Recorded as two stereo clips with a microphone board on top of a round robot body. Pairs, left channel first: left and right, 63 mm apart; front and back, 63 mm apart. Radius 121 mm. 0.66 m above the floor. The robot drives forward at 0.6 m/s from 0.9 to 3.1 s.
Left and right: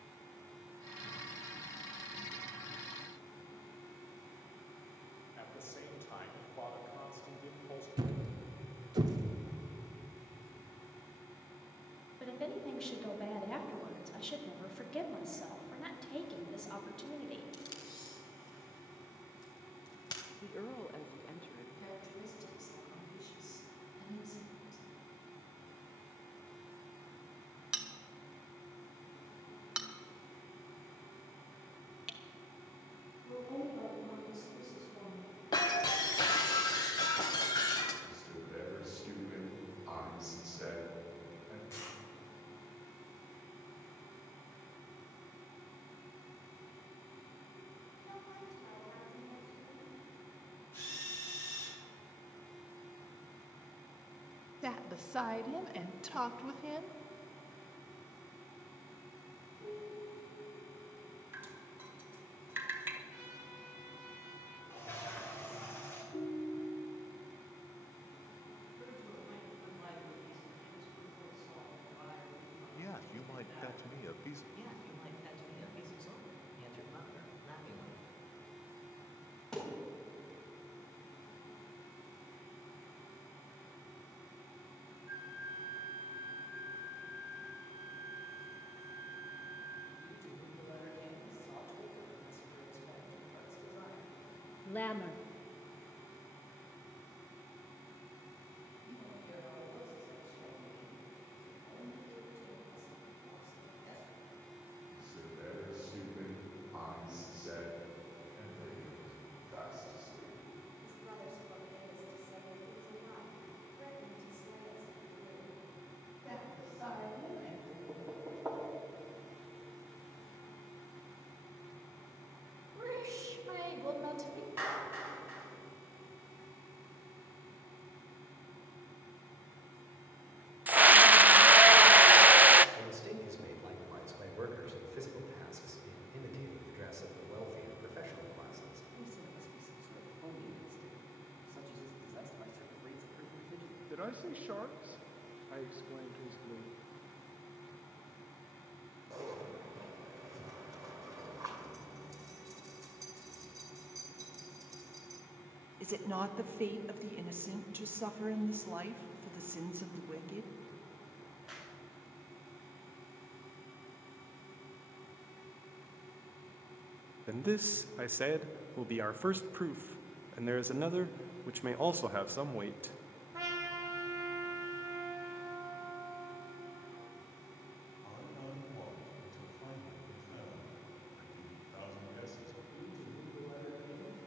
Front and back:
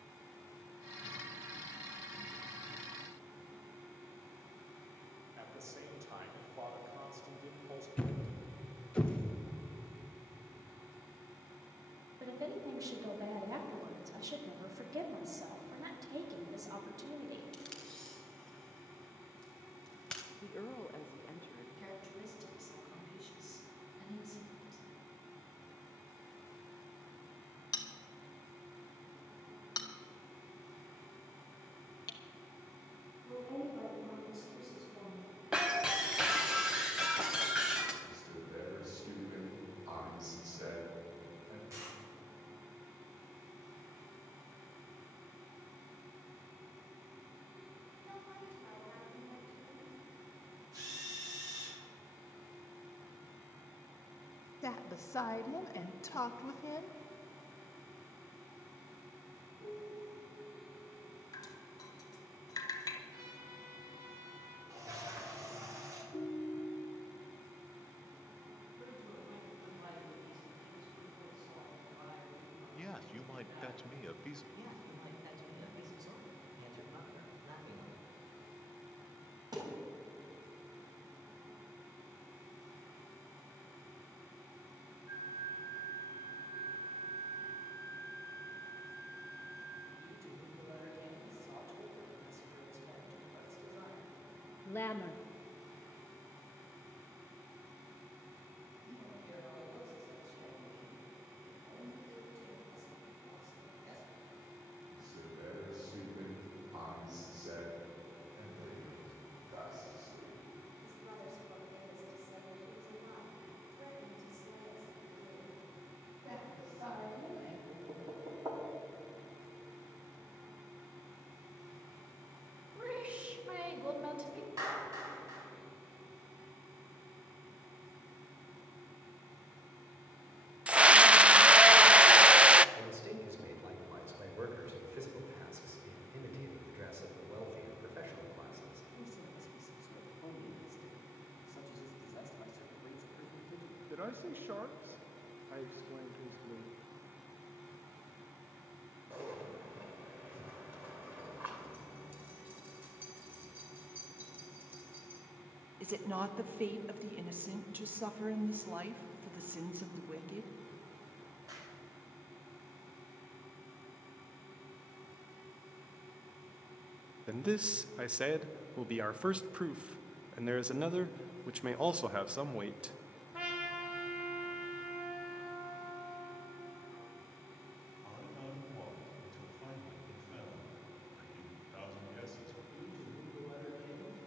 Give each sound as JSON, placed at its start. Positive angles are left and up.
{"t": 5.4, "sound": "a man speaking", "azimuth_deg": 140, "distance_m": 2.0}
{"t": 8.0, "sound": "a thud", "azimuth_deg": -75, "distance_m": 0.6}
{"t": 12.2, "sound": "a woman speaking", "azimuth_deg": 170, "distance_m": 2.5}
{"t": 17.5, "sound": "tape being pulled", "azimuth_deg": 80, "distance_m": 0.6}
{"t": 20.4, "sound": "a woman speaking", "azimuth_deg": 40, "distance_m": 0.7}
{"t": 21.8, "sound": "a woman speaking", "azimuth_deg": 95, "distance_m": 4.5}
{"t": 27.7, "sound": "a bell", "azimuth_deg": -10, "distance_m": 1.0}
{"t": 33.2, "sound": "a woman speaking", "azimuth_deg": 100, "distance_m": 6.5}
{"t": 35.5, "sound": "breaking glass", "azimuth_deg": 100, "distance_m": 0.8}
{"t": 38.0, "sound": "a man speaking", "azimuth_deg": -170, "distance_m": 5.0}
{"t": 41.7, "sound": "a dropped coin", "azimuth_deg": 140, "distance_m": 5.5}
{"t": 48.0, "sound": "a woman speaking", "azimuth_deg": 115, "distance_m": 5.0}
{"t": 50.7, "sound": "a drill", "azimuth_deg": 150, "distance_m": 6.5}
{"t": 54.6, "sound": "a woman speaking", "azimuth_deg": -15, "distance_m": 0.7}
{"t": 59.6, "sound": "a piano", "azimuth_deg": 180, "distance_m": 4.0}
{"t": 61.3, "sound": "dripping", "azimuth_deg": -30, "distance_m": 0.9}
{"t": 63.1, "sound": "a trumpet", "azimuth_deg": -155, "distance_m": 4.0}
{"t": 64.7, "sound": "a toilet flushing", "azimuth_deg": 145, "distance_m": 2.5}
{"t": 66.1, "sound": "a ringtone", "azimuth_deg": 50, "distance_m": 0.8}
{"t": 68.8, "sound": "a man speaking", "azimuth_deg": 180, "distance_m": 5.5}
{"t": 72.8, "sound": "a man speaking", "azimuth_deg": 75, "distance_m": 0.7}
{"t": 74.5, "sound": "a man speaking", "azimuth_deg": 165, "distance_m": 2.0}
{"t": 79.5, "sound": "a thud", "azimuth_deg": 170, "distance_m": 3.0}
{"t": 85.1, "sound": "a flute", "azimuth_deg": -150, "distance_m": 5.5}
{"t": 90.0, "sound": "a man speaking", "azimuth_deg": 140, "distance_m": 3.5}
{"t": 94.7, "sound": "a woman speaking", "azimuth_deg": 40, "distance_m": 0.7}
{"t": 98.8, "sound": "a man speaking", "azimuth_deg": 145, "distance_m": 6.0}
{"t": 104.9, "sound": "a man speaking", "azimuth_deg": -165, "distance_m": 3.0}
{"t": 110.8, "sound": "a woman speaking", "azimuth_deg": -150, "distance_m": 4.5}
{"t": 116.2, "sound": "a woman speaking", "azimuth_deg": 170, "distance_m": 5.0}
{"t": 117.7, "sound": "knocking", "azimuth_deg": -160, "distance_m": 1.9}
{"t": 122.8, "sound": "a woman speaking", "azimuth_deg": -110, "distance_m": 2.0}
{"t": 124.6, "sound": "a clap", "azimuth_deg": -150, "distance_m": 5.0}
{"t": 130.7, "sound": "a scream", "azimuth_deg": -125, "distance_m": 0.5}
{"t": 132.8, "sound": "a man speaking", "azimuth_deg": -130, "distance_m": 3.0}
{"t": 138.9, "sound": "a man speaking", "azimuth_deg": -25, "distance_m": 1.5}
{"t": 143.9, "sound": "a man speaking", "azimuth_deg": -145, "distance_m": 0.9}
{"t": 149.1, "sound": "a zipper", "azimuth_deg": -125, "distance_m": 2.5}
{"t": 155.8, "sound": "a woman speaking", "azimuth_deg": -130, "distance_m": 1.1}
{"t": 161.2, "sound": "a crack", "azimuth_deg": -170, "distance_m": 2.5}
{"t": 167.3, "sound": "a man speaking", "azimuth_deg": -120, "distance_m": 0.5}
{"t": 173.3, "sound": "a trumpet", "azimuth_deg": -115, "distance_m": 1.8}
{"t": 178.0, "sound": "a man speaking", "azimuth_deg": 85, "distance_m": 3.0}
{"t": 182.7, "sound": "a man speaking", "azimuth_deg": 95, "distance_m": 3.0}